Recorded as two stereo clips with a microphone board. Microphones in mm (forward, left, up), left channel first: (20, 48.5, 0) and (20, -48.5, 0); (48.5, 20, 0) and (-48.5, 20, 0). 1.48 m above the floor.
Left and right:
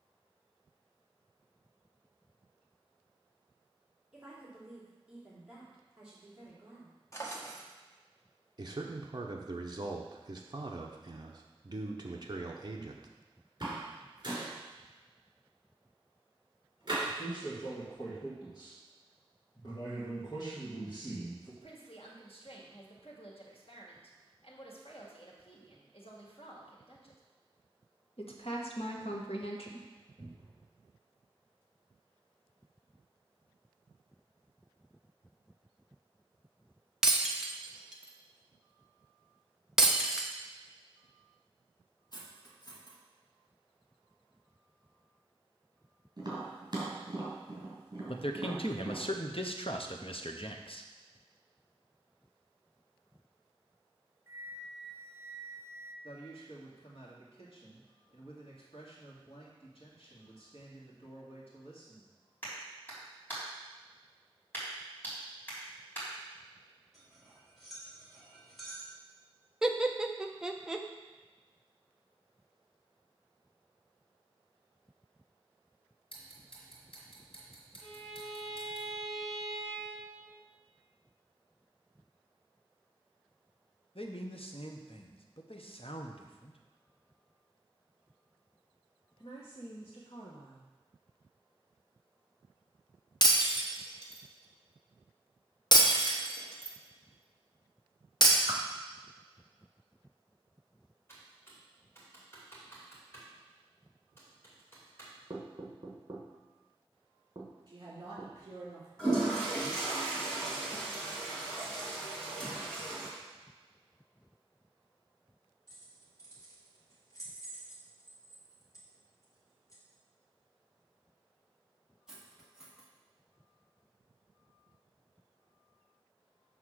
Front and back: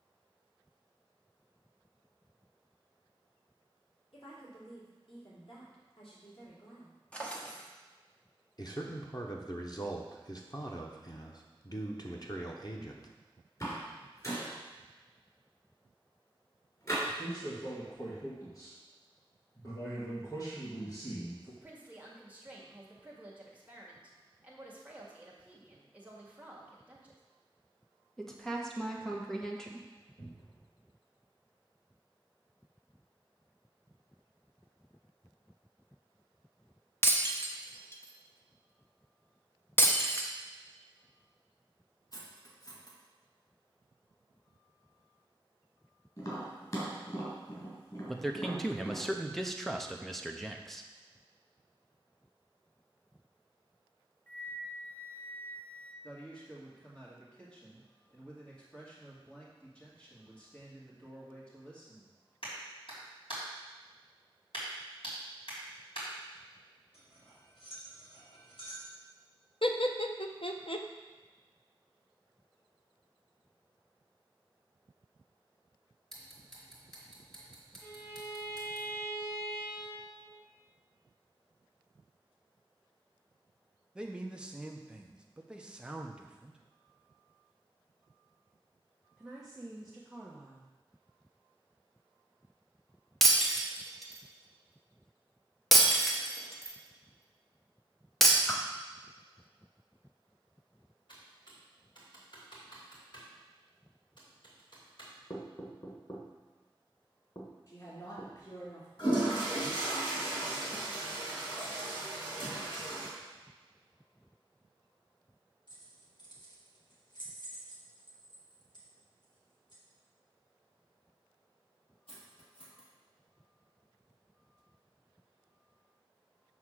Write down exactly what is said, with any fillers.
If I could believe even that, I should be very glad. A certain part of the result is thought of as due to material agent. First I felt quite hopeless, but I have unquestionably seen... Princely unconstrained has the privilege of experiment, and what is frailty at a plebeian is only frolic in a duchess. It's past my comprehension. But there came to him a certain distrust of Mister Jenks. Daryushka would come out of the kitchen, and with an expression of blank dejection would stand in the doorway to listen. They mean the same things, but they sound different. Can I see Mister Carlyle? She had not a pure enough...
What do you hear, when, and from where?
4.1 s a woman speaking: 10° right, 3.5 m
7.1 s a drawer: 65° left, 1.0 m
8.6 s a man speaking: 45° right, 0.8 m
13.6 s a door slam: 45° right, 2.5 m
17.0 s a man speaking: 45° left, 1.9 m
21.6 s a woman speaking: 105° left, 1.8 m
28.2 s a woman speaking: 85° left, 1.2 m
30.2 s a cupboard door: 30° right, 2.5 m
37.0 s breaking glass: 10° right, 0.8 m
42.1 s cutlery clinking: 45° left, 1.5 m
46.2 s tapping: 45° right, 3 m
48.1 s a man speaking: 85° left, 0.7 m
54.3 s a flute: 55° right, 0.5 m
56.0 s a man speaking: 80° left, 2 m
62.4 s a clap: 20° left, 3 m
66.9 s cutlery clinking: straight ahead, 2.5 m
69.6 s laughter: 5° right, 0.7 m
76.1 s ticking: 85° left, 3 m
77.8 s a violin: 40° right, 2.5 m
84.0 s a man speaking: 100° left, 0.8 m
89.2 s a woman speaking: 95° left, 1.1 m
93.2 s breaking glass: 90° left, 1.1 m
98.5 s a whoosh: 65° right, 1.2 m
101.1 s typing on a keyboard: 25° left, 2.5 m
105.3 s knocking: 40° right, 1.5 m
107.7 s a man speaking: 45° right, 3 m
109.0 s a toilet flushing: 10° left, 3 m
115.7 s keys jangling: 35° left, 1.8 m
122.1 s cutlery clinking: 5° right, 1.6 m